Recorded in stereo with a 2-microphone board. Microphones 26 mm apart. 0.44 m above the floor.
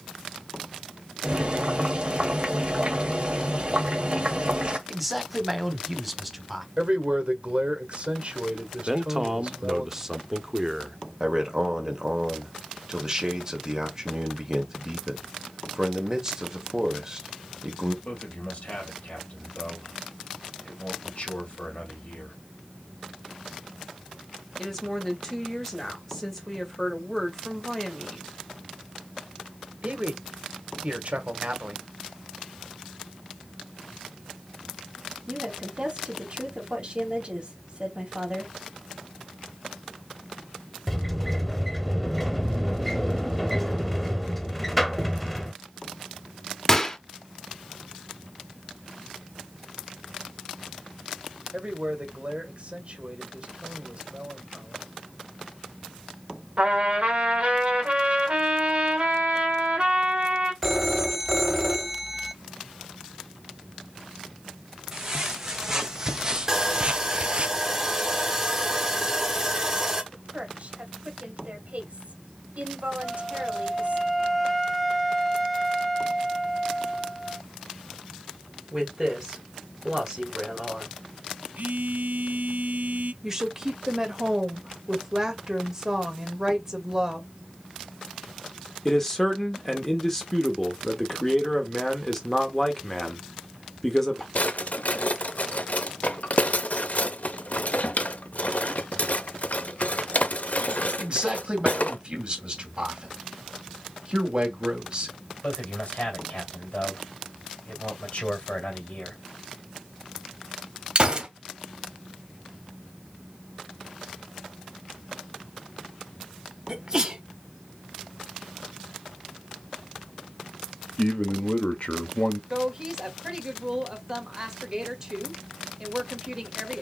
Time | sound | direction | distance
1.2 | boiling | 35° right (ahead or behind) | 1.4 m
4.9 | a man speaking | 5° right (ahead or behind) | 1.0 m
6.8 | a man speaking | 50° right (ahead or behind) | 1.4 m
8.9 | a man speaking | 20° right (ahead or behind) | 0.7 m
11.2 | a man speaking | 20° right (ahead or behind) | 1.7 m
18.1 | a man speaking | 60° left (ahead or behind) | 2.5 m
24.6 | a woman speaking | 15° left (ahead or behind) | 2.0 m
29.8 | a man speaking | 60° right (ahead or behind) | 1.4 m
35.3 | a woman speaking | 30° right (ahead or behind) | 2.5 m
40.9 | a sliding door | centre (ahead or behind) | 0.7 m
46.7 | a gunshot | 15° left (ahead or behind) | 0.6 m
51.5 | a man speaking | 45° right (ahead or behind) | 1.8 m
56.6 | a trumpet | 45° right (ahead or behind) | 1.9 m
60.6 | a phone ringing | 15° right (ahead or behind) | 0.9 m
64.9 | footsteps | 10° right (ahead or behind) | 2 m
66.5 | sawing | 20° right (ahead or behind) | 1.3 m
70.1 | a woman speaking | 55° right (ahead or behind) | 1.4 m
73.0 | a flute | 5° left (ahead or behind) | 0.9 m
78.7 | a woman speaking | 5° right (ahead or behind) | 2 m
81.6 | a phone buzzing | 75° right (ahead or behind) | 0.5 m
83.2 | a woman speaking | 15° right (ahead or behind) | 1.5 m
88.8 | a man speaking | 15° left (ahead or behind) | 0.9 m
94.3 | a drawer | 65° left (ahead or behind) | 0.5 m
101.0 | a man speaking | 30° right (ahead or behind) | 2.5 m
105.4 | a man speaking | 55° left (ahead or behind) | 2.5 m
111.0 | a gunshot | 35° right (ahead or behind) | 1.3 m
116.7 | a sneeze | 30° right (ahead or behind) | 1.0 m
121.0 | a man speaking | 50° left (ahead or behind) | 1.1 m
122.5 | a woman speaking | 20° right (ahead or behind) | 1.3 m